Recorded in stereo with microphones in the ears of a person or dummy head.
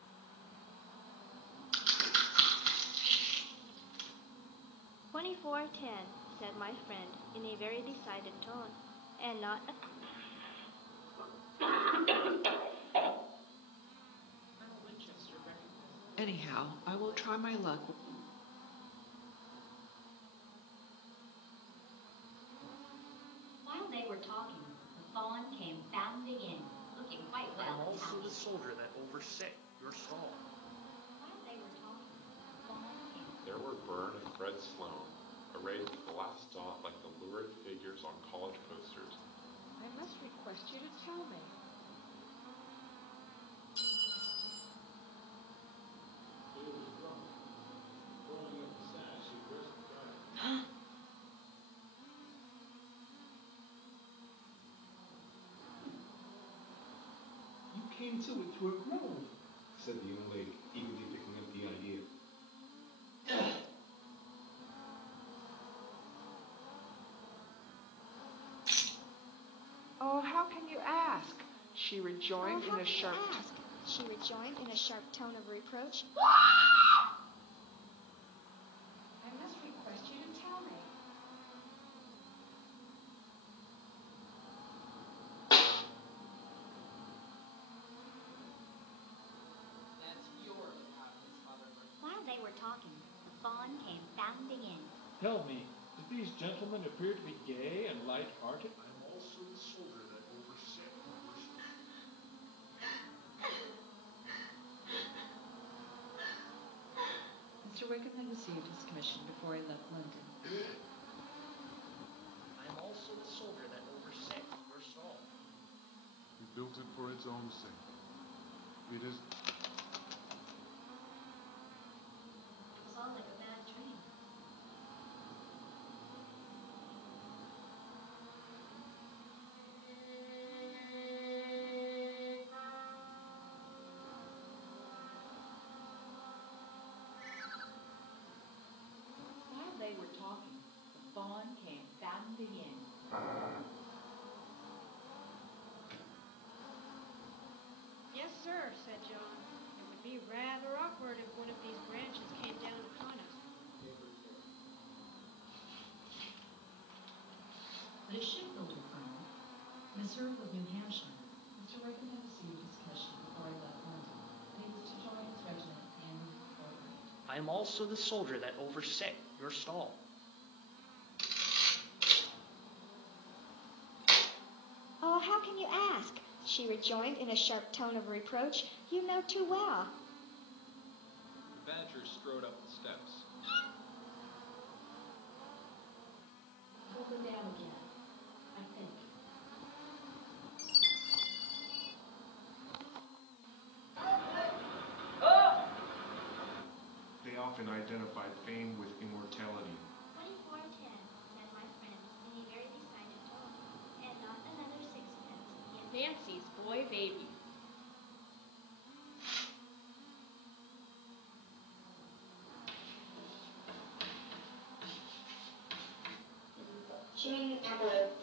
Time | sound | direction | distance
1.7 | a crack | 45° right (ahead or behind) | 3.5 m
5.1 | a woman speaking | 10° left (ahead or behind) | 0.8 m
9.8 | a cough | 45° right (ahead or behind) | 3.5 m
14.6 | a woman speaking | 35° right (ahead or behind) | 4 m
16.2 | a woman speaking | 70° left (ahead or behind) | 0.8 m
18.0 | a whoosh | 60° right (ahead or behind) | 4.5 m
23.6 | a woman speaking | 55° right (ahead or behind) | 6 m
27.6 | a man speaking | 65° right (ahead or behind) | 0.9 m
31.2 | a woman speaking | 50° right (ahead or behind) | 5.5 m
33.5 | a man speaking | 10° left (ahead or behind) | 1.9 m
39.8 | a woman speaking | 25° left (ahead or behind) | 1.0 m
43.8 | a clink | 25° left (ahead or behind) | 0.9 m
46.5 | a man speaking | 30° right (ahead or behind) | 4 m
50.4 | a gasp | 65° right (ahead or behind) | 0.9 m
55.8 | a whoosh | 55° right (ahead or behind) | 1.5 m
57.7 | a man speaking | 40° left (ahead or behind) | 1.4 m
63.3 | a gasp | 55° right (ahead or behind) | 4 m
68.7 | a rattle | 25° right (ahead or behind) | 0.6 m
70.0 | a woman speaking | 5° right (ahead or behind) | 0.9 m
72.4 | a woman speaking | 20° left (ahead or behind) | 0.5 m
76.2 | a scream | 10° right (ahead or behind) | 3 m
79.2 | a woman speaking | 35° right (ahead or behind) | 6 m
85.5 | a snare drum | 25° left (ahead or behind) | 1.3 m
90.0 | a woman speaking | 25° right (ahead or behind) | 5.5 m
92.0 | a woman speaking | 75° right (ahead or behind) | 0.9 m
95.2 | a man speaking | 50° left (ahead or behind) | 1.1 m
98.8 | a man speaking | 20° right (ahead or behind) | 4 m
101.6 | crying | 45° right (ahead or behind) | 1.6 m
107.6 | a woman speaking | 60° right (ahead or behind) | 1.0 m
110.4 | a gasp | 60° left (ahead or behind) | 1.6 m
112.6 | a man speaking | centre (ahead or behind) | 2.5 m
116.4 | a man speaking | 20° left (ahead or behind) | 0.6 m
119.3 | a bird | 70° left (ahead or behind) | 0.6 m
122.7 | a woman speaking | 25° right (ahead or behind) | 6 m
129.6 | a violin | 70° left (ahead or behind) | 1.4 m
132.5 | a trumpet | 20° right (ahead or behind) | 3.5 m
137.2 | a ringtone | centre (ahead or behind) | 2.5 m
139.5 | a woman speaking | 25° right (ahead or behind) | 2.5 m
143.1 | boiling | 55° right (ahead or behind) | 5.5 m
145.9 | a drawer | 45° right (ahead or behind) | 4.5 m
148.1 | a woman speaking | 50° right (ahead or behind) | 1.1 m
153.8 | tearing paper | 20° right (ahead or behind) | 2.5 m
158.1 | a woman speaking | 40° right (ahead or behind) | 5 m
161.6 | a woman speaking | 35° right (ahead or behind) | 4.5 m
167.3 | a man speaking | centre (ahead or behind) | 1.1 m
171.2 | a camera shutter | 20° right (ahead or behind) | 3.5 m
175.0 | a woman speaking | 30° left (ahead or behind) | 0.8 m
181.6 | a man speaking | 75° left (ahead or behind) | 1.3 m
183.4 | a squeak | 35° left (ahead or behind) | 0.9 m
186.9 | a woman speaking | 50° right (ahead or behind) | 3.5 m
190.6 | a chime | 35° left (ahead or behind) | 0.9 m
194.0 | a shout | 55° right (ahead or behind) | 5.5 m
197.2 | a man speaking | 5° left (ahead or behind) | 2.5 m
200.1 | a woman speaking | 45° right (ahead or behind) | 6 m
205.9 | a woman speaking | 60° left (ahead or behind) | 1.3 m
209.2 | tearing paper | 25° right (ahead or behind) | 3.5 m
212.7 | writing | 45° right (ahead or behind) | 3 m
216.6 | chewing | 45° right (ahead or behind) | 6.5 m